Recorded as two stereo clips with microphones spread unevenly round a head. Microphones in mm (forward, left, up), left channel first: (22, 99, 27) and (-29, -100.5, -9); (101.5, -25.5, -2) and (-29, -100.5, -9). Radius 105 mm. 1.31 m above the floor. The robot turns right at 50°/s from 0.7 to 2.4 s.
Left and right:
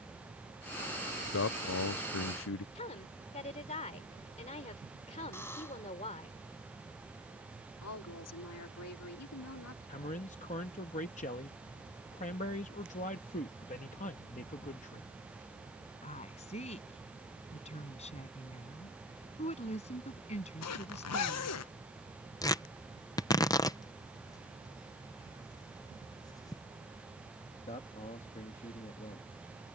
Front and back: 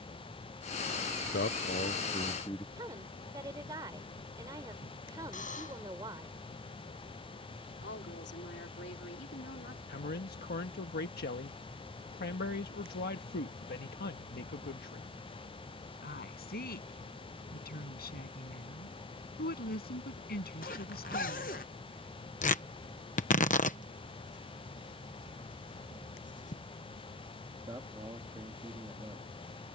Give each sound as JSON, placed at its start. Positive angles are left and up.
{"t": 1.3, "sound": "a man speaking", "azimuth_deg": 45}
{"t": 2.8, "sound": "a woman speaking", "azimuth_deg": 135}
{"t": 5.3, "sound": "a buzzer", "azimuth_deg": -5}
{"t": 7.8, "sound": "a woman speaking", "azimuth_deg": 60}
{"t": 9.9, "sound": "a man speaking", "azimuth_deg": 20}
{"t": 16.0, "sound": "a woman speaking", "azimuth_deg": 15}
{"t": 20.6, "sound": "a zipper", "azimuth_deg": 80}
{"t": 22.4, "sound": "tearing paper", "azimuth_deg": 0}
{"t": 27.7, "sound": "a man speaking", "azimuth_deg": 135}